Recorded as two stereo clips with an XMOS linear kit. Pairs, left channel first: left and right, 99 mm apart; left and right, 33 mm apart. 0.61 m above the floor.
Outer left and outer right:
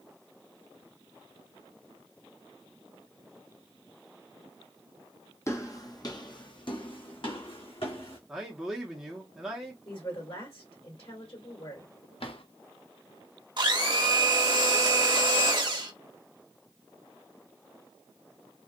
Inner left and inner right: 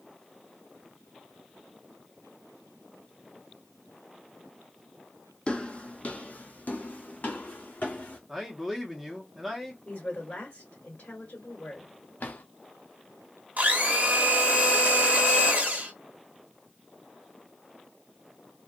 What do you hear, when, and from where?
5.5 s footsteps: 30° left (ahead or behind), 1.0 m; by 8.2 s 75° left (ahead or behind), 2 m
8.3 s a man speaking: 5° right (ahead or behind), 1.1 m
9.8 s a woman speaking: 60° left (ahead or behind), 2 m
12.2 s a drawer: 70° left (ahead or behind), 0.8 m
13.6 s a blender: 50° right (ahead or behind), 1.2 m